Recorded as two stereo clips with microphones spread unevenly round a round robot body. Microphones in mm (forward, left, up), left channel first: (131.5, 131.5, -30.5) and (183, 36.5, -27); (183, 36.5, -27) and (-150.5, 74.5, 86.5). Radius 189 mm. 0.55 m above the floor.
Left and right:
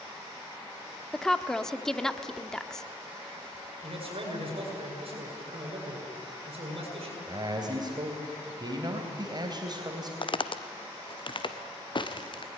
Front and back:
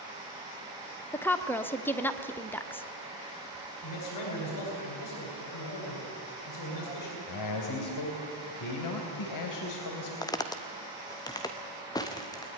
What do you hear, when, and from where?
1.1 s a woman speaking: 40° left, 1.1 m
3.8 s a man speaking: 30° right, 10 m
7.3 s a man speaking: 15° right, 3 m
10.2 s footsteps: 80° left, 1.4 m; by 12.5 s 75° left, 2.5 m